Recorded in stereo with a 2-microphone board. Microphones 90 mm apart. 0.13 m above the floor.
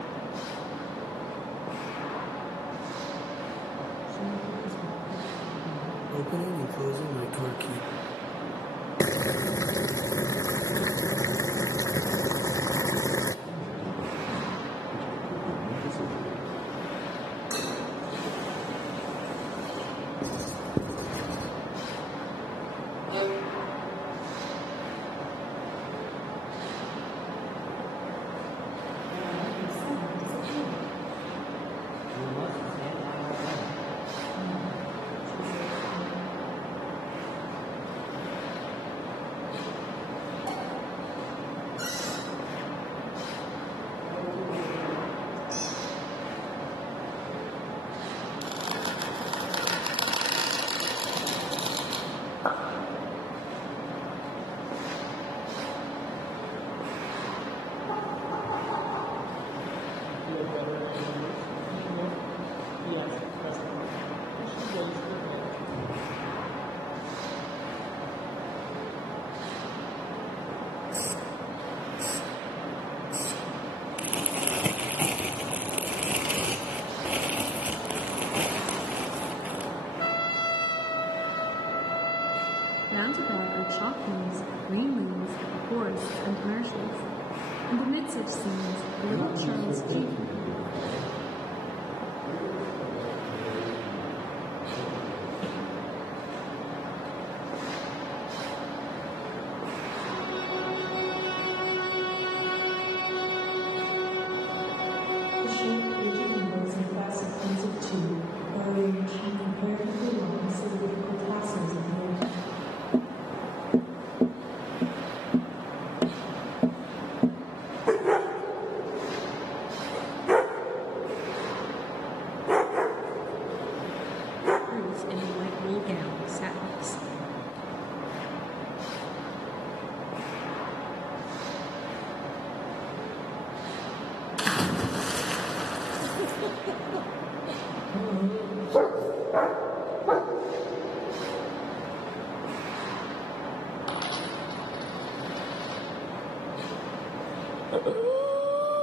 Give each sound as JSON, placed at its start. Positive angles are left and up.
{"t": 4.1, "sound": "a woman speaking", "side_deg": 45, "distance_m": 3.0}
{"t": 6.1, "sound": "keys jangling", "side_deg": -25, "distance_m": 0.8}
{"t": 9.0, "sound": "boiling", "side_deg": 35, "distance_m": 0.6}
{"t": 13.4, "sound": "a man speaking", "side_deg": 0, "distance_m": 3.5}
{"t": 17.5, "sound": "a toilet flushing", "side_deg": -30, "distance_m": 8.5}
{"t": 20.2, "sound": "writing", "side_deg": -20, "distance_m": 1.9}
{"t": 23.1, "sound": "a violin", "side_deg": -60, "distance_m": 0.8}
{"t": 29.1, "sound": "a woman speaking", "side_deg": -50, "distance_m": 6.0}
{"t": 32.1, "sound": "a man speaking", "side_deg": -20, "distance_m": 3.0}
{"t": 34.3, "sound": "a woman speaking", "side_deg": -70, "distance_m": 7.0}
{"t": 40.5, "sound": "dishes clattering", "side_deg": -70, "distance_m": 5.5}
{"t": 41.8, "sound": "a cupboard door", "side_deg": -35, "distance_m": 4.5}
{"t": 44.0, "sound": "a woman speaking", "side_deg": -80, "distance_m": 7.5}
{"t": 45.5, "sound": "a squeak", "side_deg": -30, "distance_m": 4.0}
{"t": 48.4, "sound": "a squeak", "side_deg": -75, "distance_m": 2.5}
{"t": 52.5, "sound": "a clap", "side_deg": 30, "distance_m": 4.0}
{"t": 57.9, "sound": "laughter", "side_deg": 45, "distance_m": 2.5}
{"t": 60.0, "sound": "a woman speaking", "side_deg": -55, "distance_m": 3.5}
{"t": 65.7, "sound": "a door slam", "side_deg": -45, "distance_m": 7.5}
{"t": 70.9, "sound": "a hiss", "side_deg": -25, "distance_m": 0.8}
{"t": 74.0, "sound": "crumpling", "side_deg": -15, "distance_m": 1.9}
{"t": 80.0, "sound": "a trumpet", "side_deg": 55, "distance_m": 1.1}
{"t": 82.9, "sound": "a woman speaking", "side_deg": -30, "distance_m": 1.7}
{"t": 89.1, "sound": "a man speaking", "side_deg": -60, "distance_m": 4.5}
{"t": 92.2, "sound": "a man speaking", "side_deg": -30, "distance_m": 6.0}
{"t": 95.4, "sound": "a snare drum", "side_deg": 5, "distance_m": 3.5}
{"t": 100.1, "sound": "a violin", "side_deg": 65, "distance_m": 2.5}
{"t": 105.4, "sound": "a woman speaking", "side_deg": -80, "distance_m": 6.0}
{"t": 112.2, "sound": "tapping", "side_deg": -25, "distance_m": 0.9}
{"t": 117.9, "sound": "a dog barking", "side_deg": -5, "distance_m": 2.5}
{"t": 124.7, "sound": "a woman speaking", "side_deg": 0, "distance_m": 2.0}
{"t": 134.4, "sound": "a splash", "side_deg": 5, "distance_m": 1.7}
{"t": 136.0, "sound": "a giggle", "side_deg": -55, "distance_m": 1.5}
{"t": 137.9, "sound": "a dog barking", "side_deg": 10, "distance_m": 3.5}
{"t": 143.8, "sound": "a dropped coin", "side_deg": 55, "distance_m": 2.0}
{"t": 147.6, "sound": "breathing", "side_deg": -70, "distance_m": 0.9}